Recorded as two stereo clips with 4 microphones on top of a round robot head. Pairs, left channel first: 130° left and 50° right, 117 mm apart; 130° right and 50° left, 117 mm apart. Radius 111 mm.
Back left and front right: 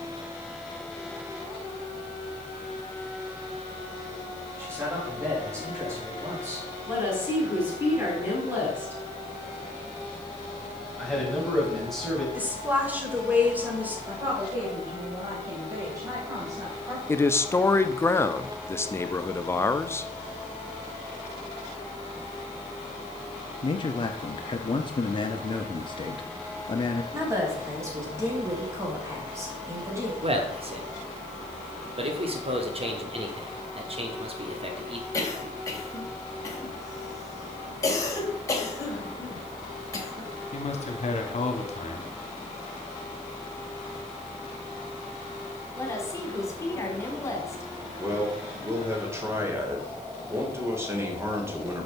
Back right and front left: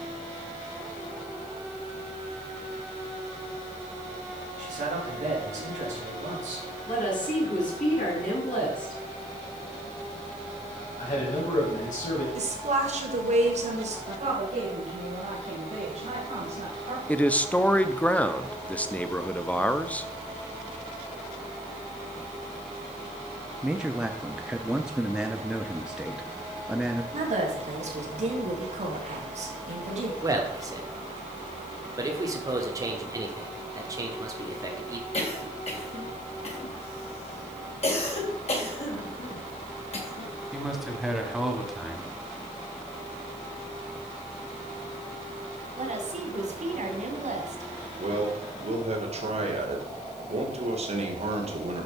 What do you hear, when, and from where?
4.6 s a man speaking: 20° left, 4.5 m
6.9 s a woman speaking: 120° right, 6.5 m
11.0 s a man speaking: 140° right, 4.5 m
12.3 s a woman speaking: 30° left, 2.5 m
14.1 s a woman speaking: 15° left, 3 m
17.1 s a man speaking: 165° left, 0.8 m
23.6 s a man speaking: 130° left, 0.8 m
27.1 s a woman speaking: 20° left, 3.5 m
30.2 s a man speaking: 15° right, 1.6 m
35.1 s a cough: 165° right, 3 m
40.5 s a man speaking: 135° left, 1.8 m
45.8 s a woman speaking: 65° left, 2.5 m
48.0 s a man speaking: 20° left, 2.5 m